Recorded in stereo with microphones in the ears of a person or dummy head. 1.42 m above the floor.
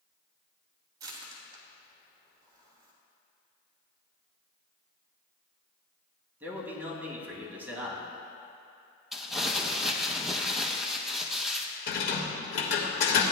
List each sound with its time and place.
1.0 s crushing: 30° right (ahead or behind), 2.5 m
6.4 s a man speaking: 10° right (ahead or behind), 2.5 m
9.1 s crumpling: centre (ahead or behind), 0.8 m
11.9 s a rattle: 50° left (ahead or behind), 1.6 m